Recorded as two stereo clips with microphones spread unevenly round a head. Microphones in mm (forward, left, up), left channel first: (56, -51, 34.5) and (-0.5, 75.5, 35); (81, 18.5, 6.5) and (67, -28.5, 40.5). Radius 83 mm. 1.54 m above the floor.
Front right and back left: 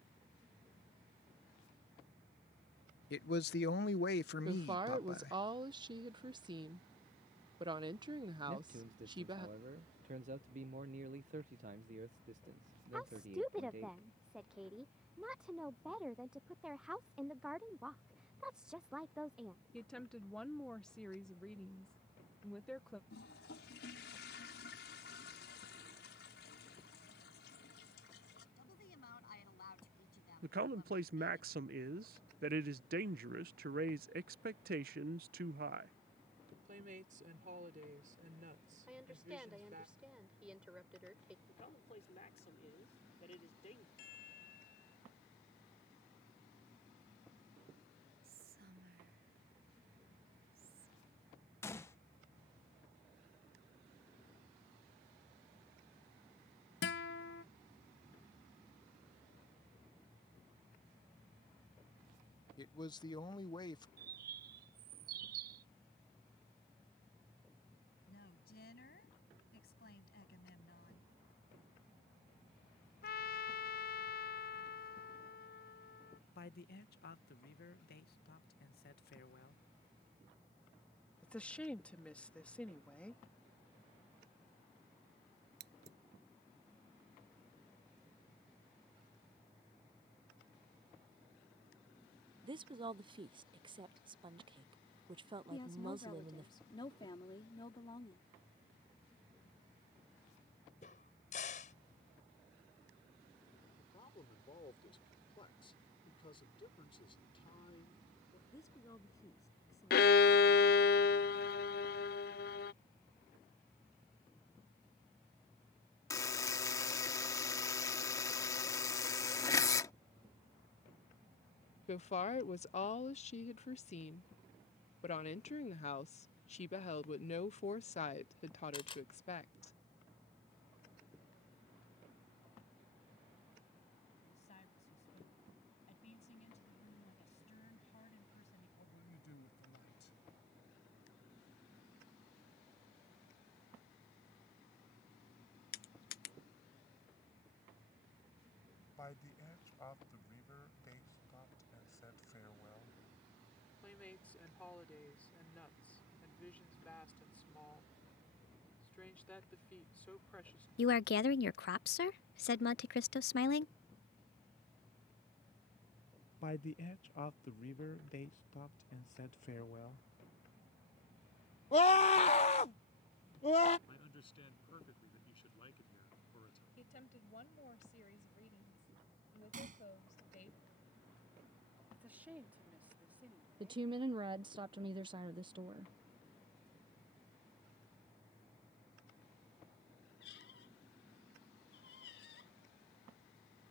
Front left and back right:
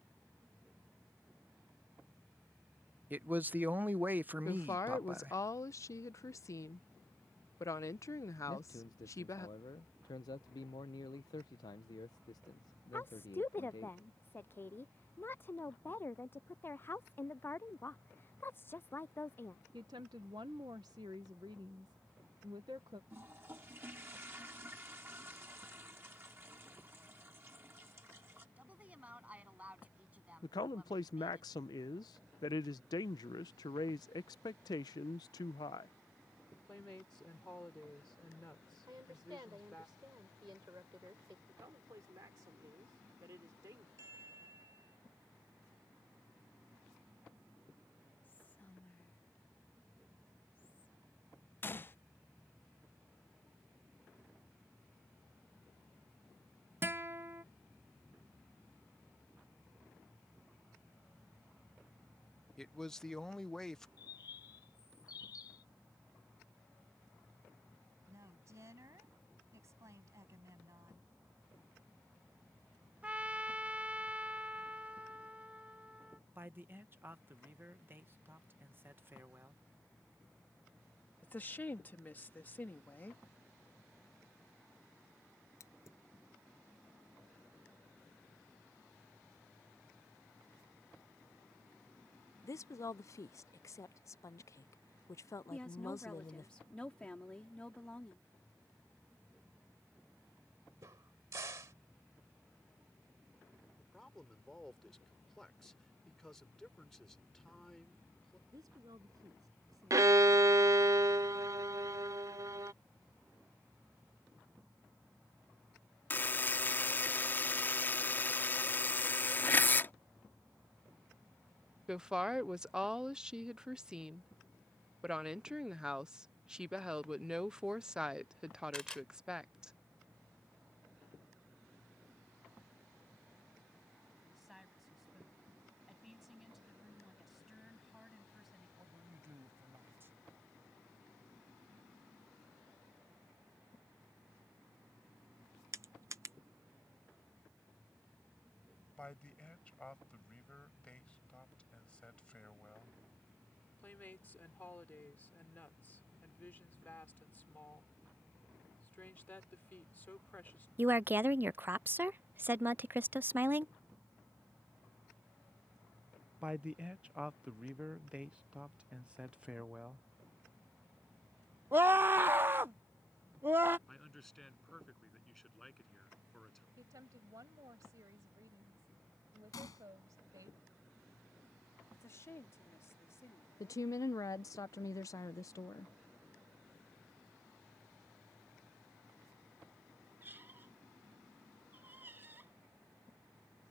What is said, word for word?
It was the only way for me, So far, Papa. It was all as she had foreseen. But on entering the house, distance, Sheba, however, turns out to be more nearly thirty times the Earth's distance. How stupid of them, said Katie, not to know better than to put their house in the garden walk. That's just like those ants. He attempted one more series of readings, and with their clip... Double the amount I had allowed to each of them. The commonplace maxim is that it is dangerous to raise expectations too high. Playmates and holidays and nuts. I understand, I understand, he interrupted her. The commonplace maxim is that it is dangerous. It was the only way for... No dinner? Exclaimed Agamemnon. By the edge of the river, they stopped and said farewell. It's a shame to miss this anyway. This was all the feast, except sponge cake, which felt like muslin in the... No family, no belonging. The problem involved is complex because of differences in time... This was all the feast. So far, it was all as she had foreseen. But on entering the house, she beheld what no foresight had taught her to expect. Cyrus who spoke, advancing into the room like a stern, hardened person. What will you do with the light? By the edge of the river, they stopped and said farewell. Playmates and holidays and nuts and visions vast and small. Strange that the feet so precious. You are gathering your crops, sir? Said Monte Cristo, smiling. By the edge of the river, they stopped and said farewell. Ah! Ah! I understand perfectly that you should like it here for a time. He attempted one more series of readings, and with their clothes, they... It's a shame to miss this anyway. The two men in red stopped on either side of this door.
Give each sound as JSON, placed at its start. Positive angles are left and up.
{"t": 3.1, "sound": "a man speaking", "azimuth_deg": -70}
{"t": 4.5, "sound": "a woman speaking", "azimuth_deg": 55}
{"t": 8.5, "sound": "a man speaking", "azimuth_deg": 100}
{"t": 12.9, "sound": "a woman speaking", "azimuth_deg": 30}
{"t": 19.7, "sound": "a woman speaking", "azimuth_deg": -150}
{"t": 23.1, "sound": "a toilet flushing", "azimuth_deg": -75}
{"t": 28.6, "sound": "a woman speaking", "azimuth_deg": -55}
{"t": 30.4, "sound": "a man speaking", "azimuth_deg": 110}
{"t": 36.6, "sound": "a woman speaking", "azimuth_deg": 160}
{"t": 38.9, "sound": "a woman speaking", "azimuth_deg": -160}
{"t": 41.5, "sound": "a man speaking", "azimuth_deg": -120}
{"t": 44.0, "sound": "a chime", "azimuth_deg": -100}
{"t": 48.2, "sound": "whispering", "azimuth_deg": 140}
{"t": 51.6, "sound": "a gunshot", "azimuth_deg": 0}
{"t": 56.8, "sound": "a guitar", "azimuth_deg": -80}
{"t": 62.6, "sound": "a man speaking", "azimuth_deg": -5}
{"t": 64.0, "sound": "a bird", "azimuth_deg": 150}
{"t": 68.1, "sound": "a woman speaking", "azimuth_deg": -95}
{"t": 73.0, "sound": "a trumpet", "azimuth_deg": -60}
{"t": 76.3, "sound": "a man speaking", "azimuth_deg": -60}
{"t": 81.2, "sound": "a woman speaking", "azimuth_deg": 15}
{"t": 85.6, "sound": "scissors", "azimuth_deg": 125}
{"t": 92.4, "sound": "a woman speaking", "azimuth_deg": 55}
{"t": 95.5, "sound": "a woman speaking", "azimuth_deg": -10}
{"t": 100.8, "sound": "a crack", "azimuth_deg": -115}
{"t": 103.8, "sound": "a man speaking", "azimuth_deg": -10}
{"t": 108.5, "sound": "a woman speaking", "azimuth_deg": -135}
{"t": 109.9, "sound": "a violin", "azimuth_deg": -90}
{"t": 116.1, "sound": "a buzzer", "azimuth_deg": -5}
{"t": 121.9, "sound": "a woman speaking", "azimuth_deg": -25}
{"t": 128.7, "sound": "a camera shutter", "azimuth_deg": -15}
{"t": 134.2, "sound": "a woman speaking", "azimuth_deg": -25}
{"t": 138.8, "sound": "a man speaking", "azimuth_deg": -75}
{"t": 145.7, "sound": "crushing", "azimuth_deg": -75}
{"t": 149.0, "sound": "a man speaking", "azimuth_deg": 0}
{"t": 153.8, "sound": "a woman speaking", "azimuth_deg": 15}
{"t": 160.8, "sound": "a woman speaking", "azimuth_deg": -60}
{"t": 166.4, "sound": "a man speaking", "azimuth_deg": -35}
{"t": 171.7, "sound": "a scream", "azimuth_deg": -120}
{"t": 173.9, "sound": "a man speaking", "azimuth_deg": -15}
{"t": 176.8, "sound": "a woman speaking", "azimuth_deg": -115}
{"t": 179.5, "sound": "a gunshot", "azimuth_deg": 85}
{"t": 181.9, "sound": "a woman speaking", "azimuth_deg": 35}
{"t": 183.6, "sound": "a woman speaking", "azimuth_deg": 55}
{"t": 190.2, "sound": "a squeak", "azimuth_deg": -80}